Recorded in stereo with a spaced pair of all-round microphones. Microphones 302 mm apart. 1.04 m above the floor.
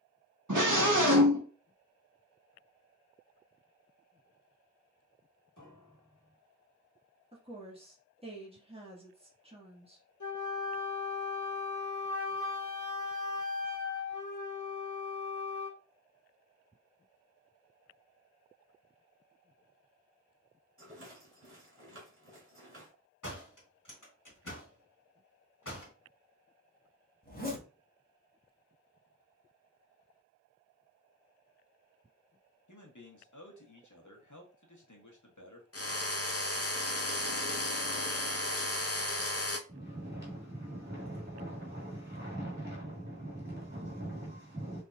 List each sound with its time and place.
0.5 s a scream: 75° right (ahead or behind), 1.3 m
5.6 s a piano: 75° left (ahead or behind), 1.5 m
7.3 s a woman speaking: 20° right (ahead or behind), 1.4 m
10.2 s a flute: 75° left (ahead or behind), 0.8 m
20.8 s a rattle: 45° right (ahead or behind), 2.0 m
23.2 s a door slam: 80° left, 1.4 m
27.2 s a zipper: 30° left (ahead or behind), 1.0 m
32.7 s a man speaking: 70° left (ahead or behind), 1.1 m
35.7 s a drill: 50° left (ahead or behind), 0.6 m
39.7 s snoring: 35° right (ahead or behind), 1.9 m